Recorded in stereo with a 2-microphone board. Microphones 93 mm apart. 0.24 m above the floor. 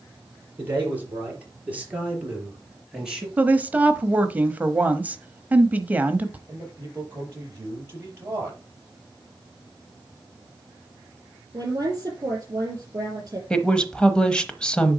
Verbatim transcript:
The day was bright, the sky blue, and sure. So they stopped working for once and began to play. And the people come to you to be taught. When one supports one's relative. It was published some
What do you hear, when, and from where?
0.6 s a man speaking: 20° right (ahead or behind), 5.5 m; by 3.3 s 5° right (ahead or behind), 4 m
3.4 s a woman speaking: 15° right (ahead or behind), 1.0 m
6.5 s a man speaking: 25° right (ahead or behind), 6 m
11.5 s a woman speaking: 40° right (ahead or behind), 5 m
13.5 s a woman speaking: 10° left (ahead or behind), 0.9 m